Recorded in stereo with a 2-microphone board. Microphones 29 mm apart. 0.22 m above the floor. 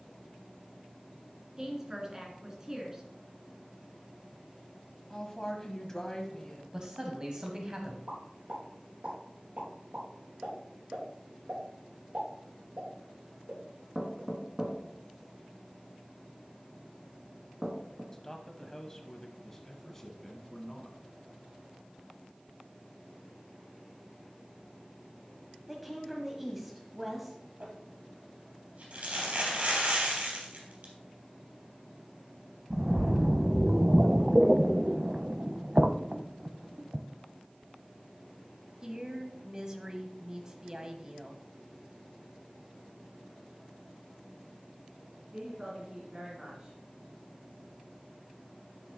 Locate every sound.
1.6 s a woman speaking: 25° right (ahead or behind), 2.5 m
5.1 s a woman speaking: 15° left (ahead or behind), 1.3 m
6.7 s a man speaking: 30° right (ahead or behind), 1.2 m
8.1 s a pop: 90° right, 4.5 m
13.9 s knocking: 15° right (ahead or behind), 2 m
18.1 s a man speaking: 15° left (ahead or behind), 1.0 m
19.4 s a man speaking: 10° left (ahead or behind), 1.7 m
25.7 s a woman speaking: 5° right (ahead or behind), 1.2 m
27.6 s crumpling: 55° right (ahead or behind), 3 m
32.7 s a splash: 40° right (ahead or behind), 0.6 m
38.8 s a woman speaking: 25° right (ahead or behind), 1.1 m
45.3 s a woman speaking: 40° right (ahead or behind), 2.5 m